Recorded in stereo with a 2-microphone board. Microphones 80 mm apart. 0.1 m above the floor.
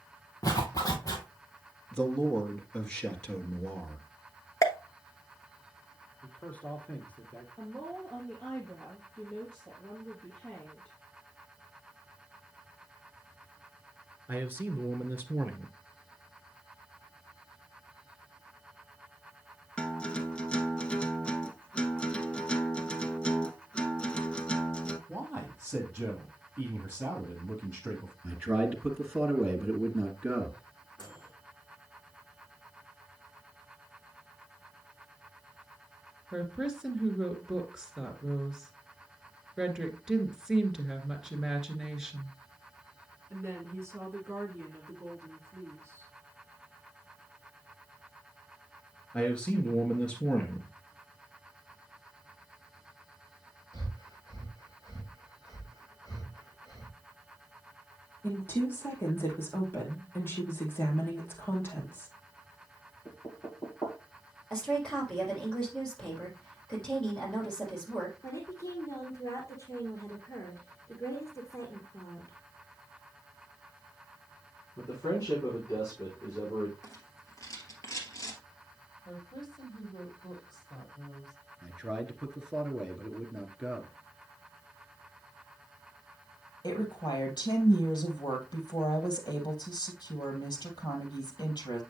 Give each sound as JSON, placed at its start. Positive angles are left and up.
{"t": 0.4, "sound": "a zipper", "side_deg": 50, "distance_m": 3.0}
{"t": 1.9, "sound": "a man speaking", "side_deg": 10, "distance_m": 1.8}
{"t": 4.6, "sound": "a pop", "side_deg": 45, "distance_m": 0.8}
{"t": 6.2, "sound": "a man speaking", "side_deg": 15, "distance_m": 1.4}
{"t": 7.6, "sound": "a woman speaking", "side_deg": 15, "distance_m": 2.5}
{"t": 14.3, "sound": "a man speaking", "side_deg": -25, "distance_m": 1.1}
{"t": 19.8, "sound": "a guitar", "side_deg": 10, "distance_m": 0.8}
{"t": 25.1, "sound": "a man speaking", "side_deg": -20, "distance_m": 3.0}
{"t": 28.2, "sound": "a man speaking", "side_deg": -20, "distance_m": 1.7}
{"t": 31.0, "sound": "a microwave", "side_deg": 65, "distance_m": 4.5}
{"t": 36.3, "sound": "a woman speaking", "side_deg": -10, "distance_m": 1.5}
{"t": 43.3, "sound": "a woman speaking", "side_deg": -25, "distance_m": 3.5}
{"t": 49.1, "sound": "a man speaking", "side_deg": 10, "distance_m": 1.8}
{"t": 53.7, "sound": "breathing", "side_deg": 50, "distance_m": 5.5}
{"t": 58.2, "sound": "a woman speaking", "side_deg": 30, "distance_m": 3.5}
{"t": 63.0, "sound": "knocking", "side_deg": 40, "distance_m": 2.5}
{"t": 64.5, "sound": "a woman speaking", "side_deg": 10, "distance_m": 4.5}
{"t": 68.2, "sound": "a woman speaking", "side_deg": 40, "distance_m": 2.0}
{"t": 74.8, "sound": "a man speaking", "side_deg": 40, "distance_m": 4.5}
{"t": 76.8, "sound": "a rattle", "side_deg": 45, "distance_m": 2.5}
{"t": 79.0, "sound": "a woman speaking", "side_deg": 65, "distance_m": 3.5}
{"t": 81.6, "sound": "a man speaking", "side_deg": -10, "distance_m": 1.4}
{"t": 86.6, "sound": "a woman speaking", "side_deg": 65, "distance_m": 2.5}